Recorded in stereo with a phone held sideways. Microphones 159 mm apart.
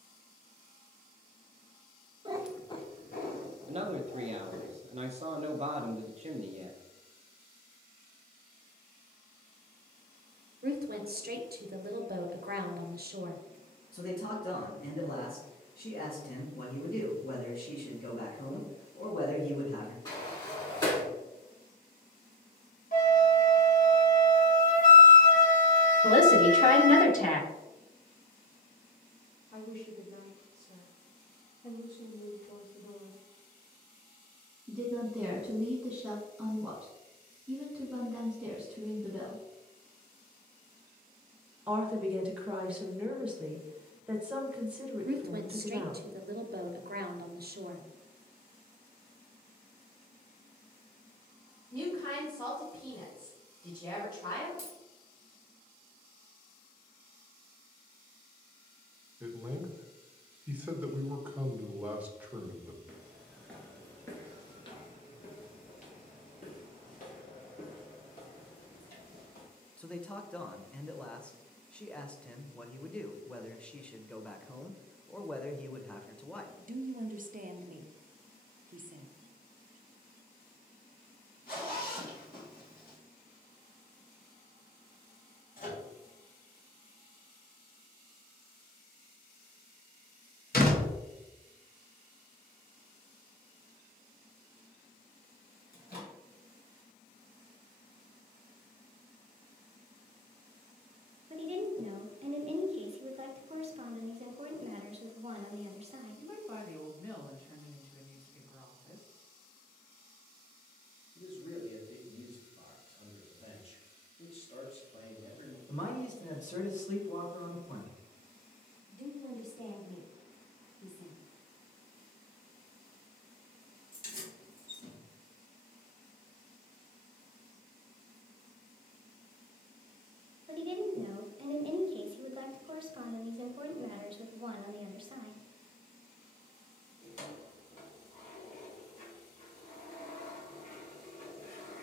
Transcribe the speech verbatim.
Another three hours, and I saw no bottom to the chimney yet. Ruth went straight to the little boat aground on the shore. So they talked on, and at last she asked him what he would do, whether she should go back home, or whether he would have her. Felicity tried another tack. I wish you good night, sir. And Lucy moved towards the door. Did not dare to leave the shop unwatched, even to run downstairs to ring the bell. Arthur began to cry so nervously that some considerate Ruth went straight to the little boat aground on the shore. New kind salted peanuts. Did you ever try them? At length, he said that we were come to the last turn of them. So they talked on, and at last she asked him what he would do, whether she should go back home, or whether he would have her to wife. Do you understand me? He said. But he didn't know, and in any case he would like to correspond on these important matters with one on the other side. You might buy the old mill and turn it into a newspaper office. It is really a big music box under the bench, which starts playing every the mightiest and absurdest sleepwalker on the planet. Do you understand me? He said. But he didn't know, and in any case he would like to correspond on these important matters with one on the other side.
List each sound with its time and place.
2.2 s a cat meowing: 30° right (ahead or behind), 0.6 m; by 4.7 s 80° left, 3 m
3.7 s a man speaking: 40° right (ahead or behind), 0.5 m
10.6 s a woman speaking: 70° right (ahead or behind), 0.8 m
13.9 s a man speaking: 65° left (ahead or behind), 1.3 m
20.1 s a sliding door: 30° left (ahead or behind), 1.5 m
22.9 s a flute: 55° left (ahead or behind), 1.1 m
26.0 s a woman speaking: 50° left (ahead or behind), 1.1 m
29.5 s a woman speaking: 85° left, 2 m
34.7 s a woman speaking: 5° right (ahead or behind), 1.5 m
41.7 s a woman speaking: 5° right (ahead or behind), 1.0 m
45.0 s a woman speaking: 70° right (ahead or behind), 0.6 m
51.7 s a woman speaking: 20° left (ahead or behind), 2.5 m
54.6 s a dropped coin: 40° left (ahead or behind), 2.0 m
59.2 s a man speaking: 10° right (ahead or behind), 0.9 m
62.9 s footsteps: 5° right (ahead or behind), 1.4 m; by 69.5 s 65° left (ahead or behind), 3.5 m
69.8 s a man speaking: 5° left (ahead or behind), 0.7 m
76.6 s a woman speaking: 55° right (ahead or behind), 0.5 m
81.5 s a zipper: 65° left (ahead or behind), 1.7 m
85.6 s a microwave: 60° left (ahead or behind), 1.5 m
90.5 s a door slam: 60° left (ahead or behind), 1.1 m
95.7 s a microwave: 65° left (ahead or behind), 1.5 m
101.3 s a woman speaking: 40° right (ahead or behind), 0.8 m
106.2 s a woman speaking: 15° left (ahead or behind), 2.0 m
111.2 s a man speaking: 35° left (ahead or behind), 1.5 m
115.7 s a man speaking: 50° left (ahead or behind), 1.5 m
118.9 s a woman speaking: 50° left (ahead or behind), 1.1 m
123.9 s keys jangling: 55° left (ahead or behind), 1.8 m
130.5 s a woman speaking: 30° right (ahead or behind), 0.9 m
137.0 s keys jangling: 45° left (ahead or behind), 1.3 m